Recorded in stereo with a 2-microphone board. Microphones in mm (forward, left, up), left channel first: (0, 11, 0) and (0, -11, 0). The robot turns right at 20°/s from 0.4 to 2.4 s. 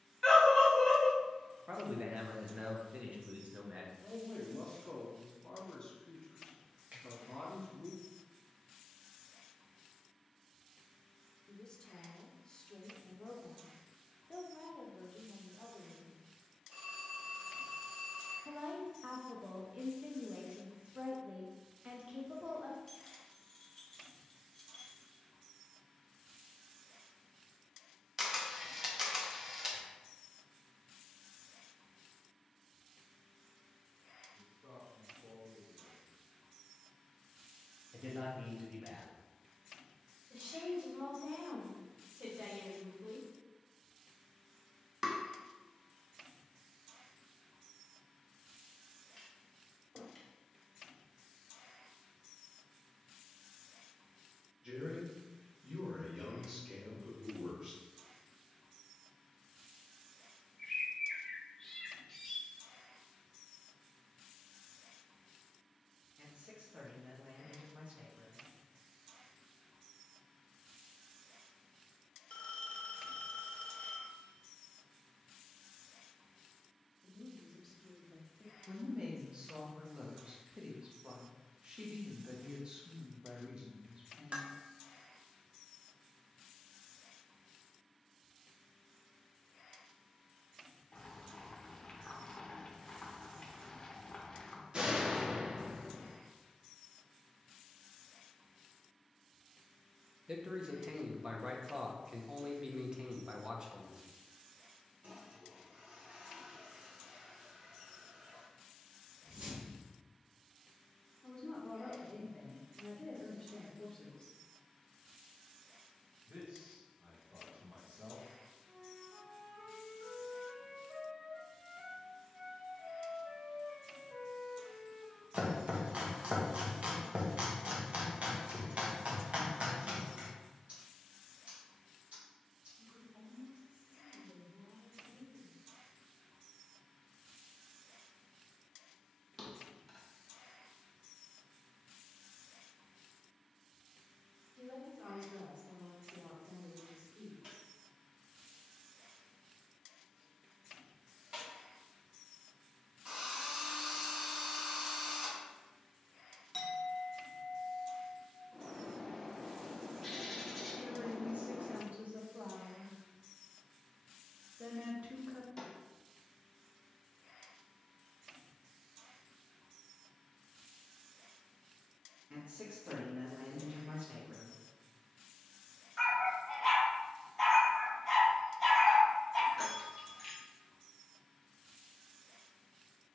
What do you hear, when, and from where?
0.2 s a scream: 15° left (ahead or behind), 1.2 m; by 1.1 s centre (ahead or behind), 1.2 m
1.7 s a man speaking: 75° right (ahead or behind), 0.7 m; by 3.9 s 65° right (ahead or behind), 0.7 m
4.0 s a man speaking: 40° left (ahead or behind), 1.1 m
6.9 s a finger snap: 70° right (ahead or behind), 1.0 m
11.5 s a woman speaking: 30° left (ahead or behind), 0.7 m
16.7 s a phone ringing: 60° right (ahead or behind), 1.5 m
18.4 s a woman speaking: 50° right (ahead or behind), 0.6 m
22.9 s keys jangling: 20° left (ahead or behind), 0.7 m
28.2 s a camera shutter: 15° right (ahead or behind), 0.6 m
34.3 s a man speaking: 75° right (ahead or behind), 1.6 m
37.9 s a man speaking: 30° right (ahead or behind), 0.9 m
40.3 s a woman speaking: 55° right (ahead or behind), 1.9 m
45.0 s tapping: 15° right (ahead or behind), 0.5 m
49.2 s tapping: 5° left (ahead or behind), 1.3 m
54.6 s a man speaking: 30° right (ahead or behind), 1.4 m
60.6 s a bird: centre (ahead or behind), 1.0 m
66.2 s a man speaking: 55° right (ahead or behind), 0.9 m
72.3 s a phone ringing: 55° left (ahead or behind), 0.6 m
77.0 s a woman speaking: 5° right (ahead or behind), 0.8 m
78.7 s a woman speaking: 40° right (ahead or behind), 0.8 m
84.3 s dishes clattering: 50° right (ahead or behind), 0.5 m
90.9 s boiling: 35° left (ahead or behind), 0.6 m
94.7 s a door slam: 40° right (ahead or behind), 0.6 m
100.3 s a man speaking: 35° right (ahead or behind), 0.6 m
105.0 s a toilet flushing: 75° right (ahead or behind), 1.0 m
109.2 s a whoosh: 60° right (ahead or behind), 1.9 m
111.2 s a woman speaking: 30° left (ahead or behind), 0.7 m
116.3 s a man speaking: 80° right, 1.4 m
118.7 s a flute: 20° right (ahead or behind), 1.2 m
125.3 s chopping: 55° right (ahead or behind), 0.7 m
130.7 s ticking: 60° right (ahead or behind), 1.7 m
132.8 s a woman speaking: 50° right (ahead or behind), 1.8 m
139.4 s a thud: 5° left (ahead or behind), 0.7 m
144.6 s a woman speaking: 45° right (ahead or behind), 1.4 m
147.4 s a squeak: 50° right (ahead or behind), 1.7 m
153.1 s a drill: 35° right (ahead or behind), 0.8 m
156.5 s a clink: 10° left (ahead or behind), 0.8 m
158.5 s a bird: centre (ahead or behind), 0.9 m
160.8 s a woman speaking: 75° right (ahead or behind), 0.7 m
165.6 s a snare drum: 25° left (ahead or behind), 1.3 m
172.3 s a man speaking: 55° right (ahead or behind), 1.2 m
176.0 s a dog barking: 5° left (ahead or behind), 0.9 m
179.5 s a bell: centre (ahead or behind), 0.7 m